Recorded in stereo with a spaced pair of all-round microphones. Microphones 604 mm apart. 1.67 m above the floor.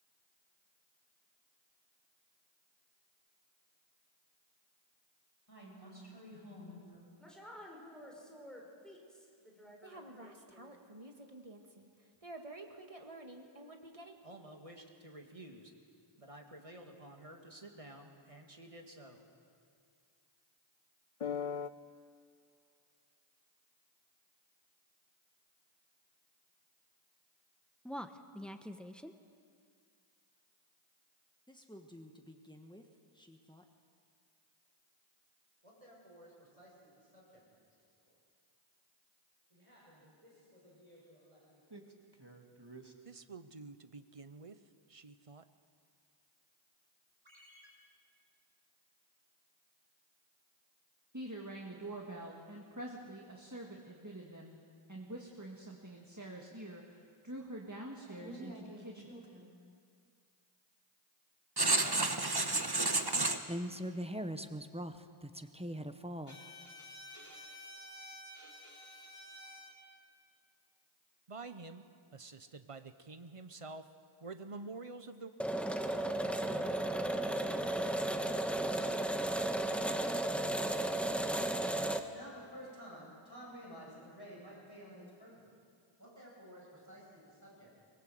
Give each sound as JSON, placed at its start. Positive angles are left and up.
{"t": 5.5, "sound": "a woman speaking", "side_deg": 40, "distance_m": 7.5}
{"t": 7.2, "sound": "a woman speaking", "side_deg": 0, "distance_m": 4.5}
{"t": 9.8, "sound": "a woman speaking", "side_deg": -80, "distance_m": 2.0}
{"t": 14.2, "sound": "a man speaking", "side_deg": -75, "distance_m": 2.5}
{"t": 21.2, "sound": "a piano", "side_deg": 75, "distance_m": 0.7}
{"t": 27.9, "sound": "a woman speaking", "side_deg": 0, "distance_m": 0.9}
{"t": 31.5, "sound": "a woman speaking", "side_deg": 10, "distance_m": 1.3}
{"t": 35.6, "sound": "a man speaking", "side_deg": -85, "distance_m": 6.5}
{"t": 39.5, "sound": "a man speaking", "side_deg": -85, "distance_m": 5.5}
{"t": 41.7, "sound": "a man speaking", "side_deg": -45, "distance_m": 2.5}
{"t": 43.0, "sound": "a woman speaking", "side_deg": -70, "distance_m": 0.9}
{"t": 47.2, "sound": "a ringtone", "side_deg": -55, "distance_m": 6.0}
{"t": 51.1, "sound": "a woman speaking", "side_deg": -30, "distance_m": 1.9}
{"t": 58.1, "sound": "a woman speaking", "side_deg": -35, "distance_m": 5.0}
{"t": 61.6, "sound": "writing", "side_deg": -40, "distance_m": 1.1}
{"t": 63.5, "sound": "a woman speaking", "side_deg": -10, "distance_m": 0.9}
{"t": 66.3, "sound": "a violin", "side_deg": 30, "distance_m": 3.0}
{"t": 71.3, "sound": "a man speaking", "side_deg": -65, "distance_m": 0.9}
{"t": 75.4, "sound": "a drill", "side_deg": 0, "distance_m": 1.1}
{"t": 82.1, "sound": "a man speaking", "side_deg": 45, "distance_m": 10.0}
{"t": 86.0, "sound": "a man speaking", "side_deg": -30, "distance_m": 8.0}